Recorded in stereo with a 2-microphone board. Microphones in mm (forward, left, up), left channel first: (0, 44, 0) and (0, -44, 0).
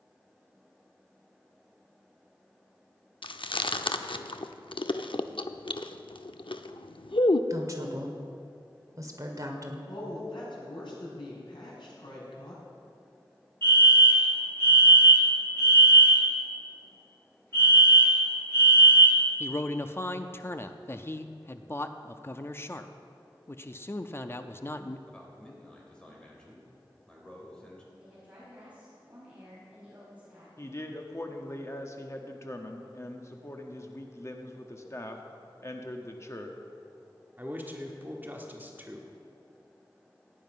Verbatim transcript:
No trouble, whispered Dapton. Oh, that's worse than being patched, cried Tot. He rode in a fine turnout that he had bought of Governor Sharp, which he soon found out was not... About midnight, as I imagined. I rose and... They had dry grass, warm air, and the open sky. He did accordingly as he had determined, and supporting his weak limbs with a staff, entered the church. I wish to do full justice to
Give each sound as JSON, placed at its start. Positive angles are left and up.
{"t": 3.2, "sound": "chewing", "side_deg": 70, "distance_m": 0.5}
{"t": 7.5, "sound": "a woman speaking", "side_deg": -40, "distance_m": 1.9}
{"t": 9.9, "sound": "a woman speaking", "side_deg": 65, "distance_m": 4.5}
{"t": 13.6, "sound": "a fire alarm", "side_deg": 30, "distance_m": 2.5}
{"t": 19.4, "sound": "a man speaking", "side_deg": 25, "distance_m": 0.6}
{"t": 25.1, "sound": "a man speaking", "side_deg": 10, "distance_m": 3.0}
{"t": 28.0, "sound": "a woman speaking", "side_deg": -15, "distance_m": 5.0}
{"t": 30.6, "sound": "a man speaking", "side_deg": 30, "distance_m": 1.1}
{"t": 37.4, "sound": "a man speaking", "side_deg": -25, "distance_m": 1.2}